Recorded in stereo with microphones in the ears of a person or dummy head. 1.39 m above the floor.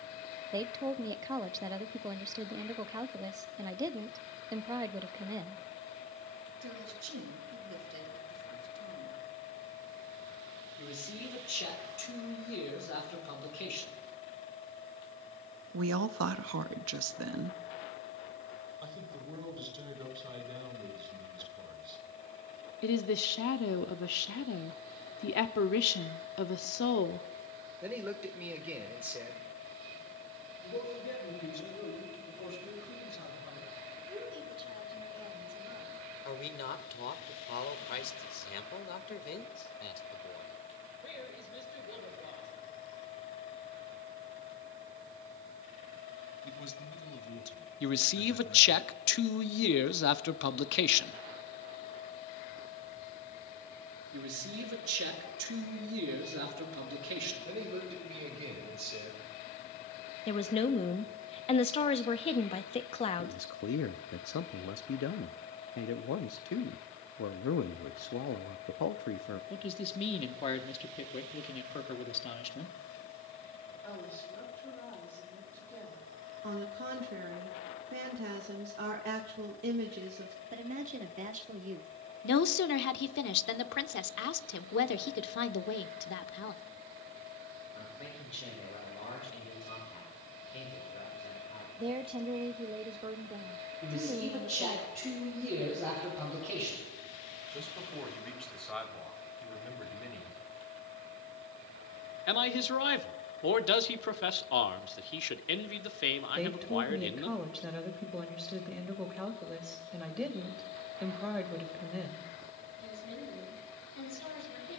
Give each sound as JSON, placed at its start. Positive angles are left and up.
{"t": 0.5, "sound": "a woman speaking", "side_deg": -20, "distance_m": 0.6}
{"t": 6.6, "sound": "a woman speaking", "side_deg": -85, "distance_m": 4.5}
{"t": 10.8, "sound": "a man speaking", "side_deg": 60, "distance_m": 5.0}
{"t": 15.7, "sound": "a woman speaking", "side_deg": -80, "distance_m": 0.5}
{"t": 18.8, "sound": "a man speaking", "side_deg": -25, "distance_m": 3.5}
{"t": 22.8, "sound": "a woman speaking", "side_deg": 55, "distance_m": 0.5}
{"t": 27.8, "sound": "a man speaking", "side_deg": -10, "distance_m": 1.3}
{"t": 30.6, "sound": "a man speaking", "side_deg": 85, "distance_m": 7.5}
{"t": 34.1, "sound": "a woman speaking", "side_deg": -30, "distance_m": 3.5}
{"t": 36.2, "sound": "a man speaking", "side_deg": 50, "distance_m": 1.5}
{"t": 41.0, "sound": "a woman speaking", "side_deg": 75, "distance_m": 9.0}
{"t": 46.4, "sound": "a man speaking", "side_deg": 70, "distance_m": 2.0}
{"t": 47.8, "sound": "a man speaking", "side_deg": 60, "distance_m": 0.6}
{"t": 54.1, "sound": "a man speaking", "side_deg": -75, "distance_m": 5.5}
{"t": 57.4, "sound": "a man speaking", "side_deg": -35, "distance_m": 5.5}
{"t": 60.3, "sound": "a woman speaking", "side_deg": 30, "distance_m": 0.7}
{"t": 63.2, "sound": "a man speaking", "side_deg": 75, "distance_m": 0.5}
{"t": 69.5, "sound": "a man speaking", "side_deg": 35, "distance_m": 1.0}
{"t": 73.8, "sound": "a woman speaking", "side_deg": 10, "distance_m": 8.0}
{"t": 76.4, "sound": "a woman speaking", "side_deg": -55, "distance_m": 1.5}
{"t": 80.5, "sound": "a woman speaking", "side_deg": -40, "distance_m": 1.0}
{"t": 82.2, "sound": "a woman speaking", "side_deg": 60, "distance_m": 0.9}
{"t": 87.7, "sound": "a man speaking", "side_deg": 35, "distance_m": 6.0}
{"t": 91.8, "sound": "a woman speaking", "side_deg": -30, "distance_m": 0.6}
{"t": 93.8, "sound": "a man speaking", "side_deg": 0, "distance_m": 8.0}
{"t": 97.5, "sound": "a man speaking", "side_deg": 0, "distance_m": 3.0}
{"t": 102.3, "sound": "a man speaking", "side_deg": 60, "distance_m": 0.9}
{"t": 106.3, "sound": "a woman speaking", "side_deg": -5, "distance_m": 1.6}
{"t": 112.8, "sound": "a woman speaking", "side_deg": 75, "distance_m": 8.5}